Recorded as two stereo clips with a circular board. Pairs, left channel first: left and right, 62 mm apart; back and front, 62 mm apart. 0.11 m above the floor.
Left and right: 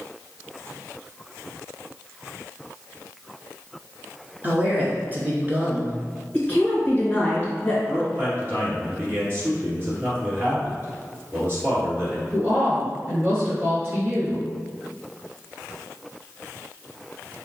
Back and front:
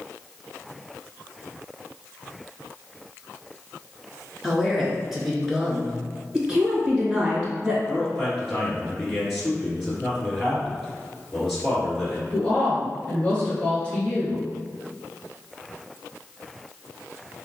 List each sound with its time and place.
4.4 s a man speaking: 90° right, 1.3 m
6.3 s a woman speaking: 50° left, 1.5 m
7.9 s a man speaking: 100° right, 1.9 m
12.3 s a woman speaking: 120° right, 1.9 m